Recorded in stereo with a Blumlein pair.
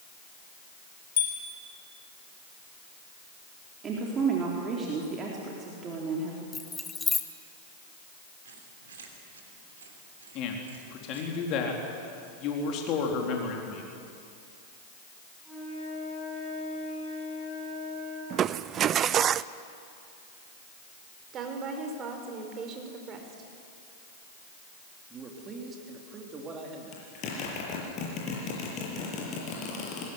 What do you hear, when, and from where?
1.2 s a bicycle bell: 55° left, 5 m
3.8 s a woman speaking: 25° right, 3.5 m
6.5 s keys jangling: 15° left, 1.4 m
8.4 s a squeak: 65° right, 3 m
10.3 s a man speaking: 40° left, 3.5 m
15.4 s a flute: 5° left, 9 m
18.3 s crushing: 30° right, 0.5 m
21.3 s a woman speaking: 30° right, 4 m
25.1 s a man speaking: 20° right, 4 m
26.9 s a zipper: 35° left, 6.5 m